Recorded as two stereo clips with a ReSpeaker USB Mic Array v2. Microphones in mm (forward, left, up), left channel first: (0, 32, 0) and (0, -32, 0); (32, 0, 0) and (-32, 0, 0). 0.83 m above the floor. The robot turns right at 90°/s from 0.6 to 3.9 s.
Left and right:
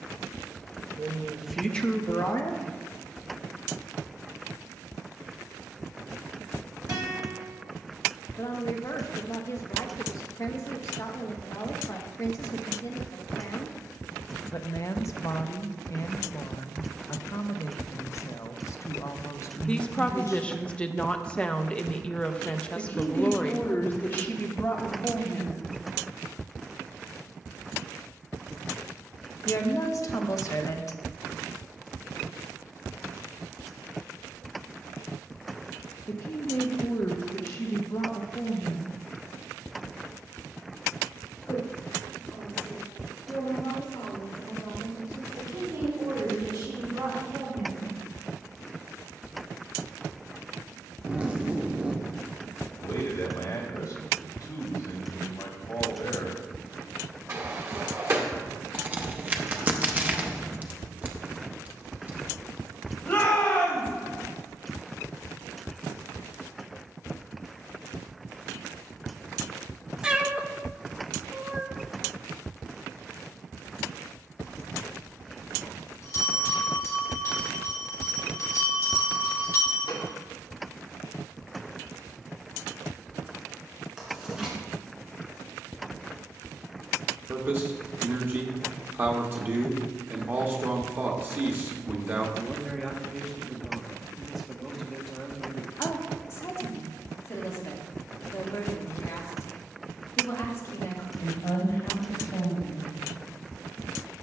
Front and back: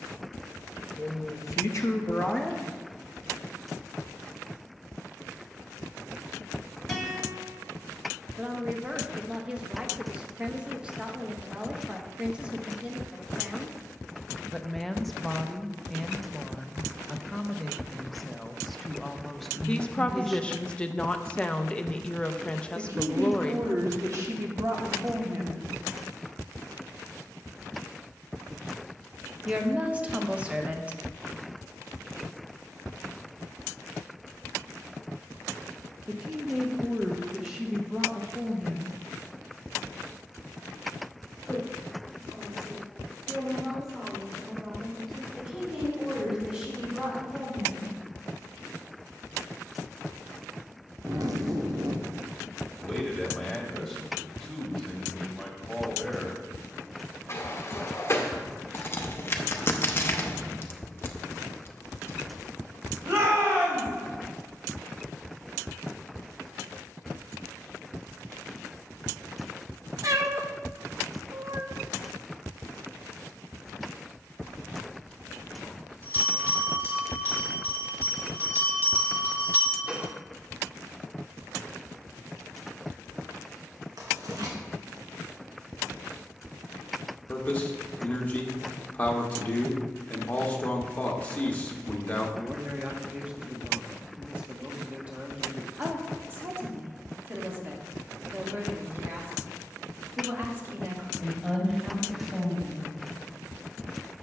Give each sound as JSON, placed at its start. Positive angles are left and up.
{"t": 1.0, "sound": "a man speaking", "azimuth_deg": -50, "distance_m": 1.0}
{"t": 6.9, "sound": "a guitar", "azimuth_deg": -80, "distance_m": 2.0}
{"t": 8.4, "sound": "a woman speaking", "azimuth_deg": 110, "distance_m": 0.9}
{"t": 14.5, "sound": "a woman speaking", "azimuth_deg": 90, "distance_m": 0.6}
{"t": 19.7, "sound": "a woman speaking", "azimuth_deg": 45, "distance_m": 0.5}
{"t": 22.8, "sound": "a woman speaking", "azimuth_deg": 145, "distance_m": 1.5}
{"t": 29.4, "sound": "a woman speaking", "azimuth_deg": 115, "distance_m": 0.8}
{"t": 36.1, "sound": "a woman speaking", "azimuth_deg": 105, "distance_m": 0.7}
{"t": 41.5, "sound": "a woman speaking", "azimuth_deg": 90, "distance_m": 2.5}
{"t": 45.4, "sound": "a woman speaking", "azimuth_deg": -105, "distance_m": 4.0}
{"t": 51.1, "sound": "a zipper", "azimuth_deg": -160, "distance_m": 0.8}
{"t": 52.7, "sound": "a man speaking", "azimuth_deg": 90, "distance_m": 2.0}
{"t": 57.3, "sound": "a sliding door", "azimuth_deg": -45, "distance_m": 1.3}
{"t": 58.7, "sound": "a crack", "azimuth_deg": -35, "distance_m": 0.8}
{"t": 63.0, "sound": "a shout", "azimuth_deg": 155, "distance_m": 3.5}
{"t": 70.0, "sound": "a cat meowing", "azimuth_deg": -160, "distance_m": 0.6}
{"t": 74.4, "sound": "a bell", "azimuth_deg": 135, "distance_m": 3.5}
{"t": 79.9, "sound": "a gunshot", "azimuth_deg": 105, "distance_m": 0.9}
{"t": 84.0, "sound": "writing", "azimuth_deg": -170, "distance_m": 2.0}
{"t": 87.3, "sound": "a man speaking", "azimuth_deg": -50, "distance_m": 1.2}
{"t": 92.3, "sound": "a man speaking", "azimuth_deg": -175, "distance_m": 0.9}
{"t": 95.8, "sound": "a woman speaking", "azimuth_deg": 130, "distance_m": 1.6}
{"t": 101.2, "sound": "a woman speaking", "azimuth_deg": 105, "distance_m": 3.5}